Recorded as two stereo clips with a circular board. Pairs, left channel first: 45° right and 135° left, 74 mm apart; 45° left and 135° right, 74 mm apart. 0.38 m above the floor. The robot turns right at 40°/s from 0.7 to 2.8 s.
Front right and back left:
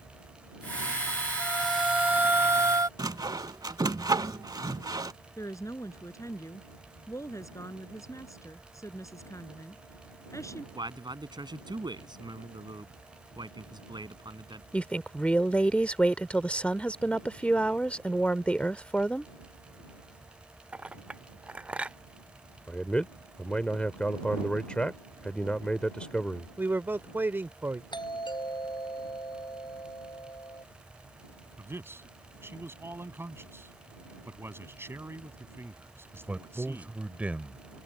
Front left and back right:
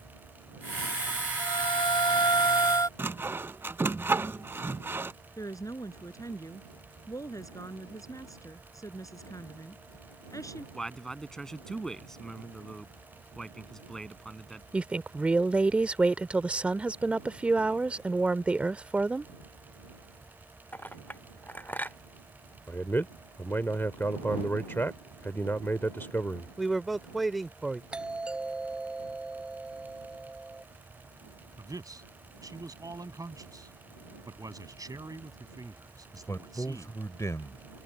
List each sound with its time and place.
1.4 s a violin: 30° left; by 2.9 s 90° left
3.0 s sawing: 165° left
5.4 s a woman speaking: straight ahead
10.8 s a man speaking: 125° left
14.7 s a woman speaking: 95° right
20.7 s a clink: 80° left
22.7 s a man speaking: 15° left
26.6 s a man speaking: 135° left
27.9 s a doorbell: 60° right
31.6 s a man speaking: 170° right
36.3 s a man speaking: 70° left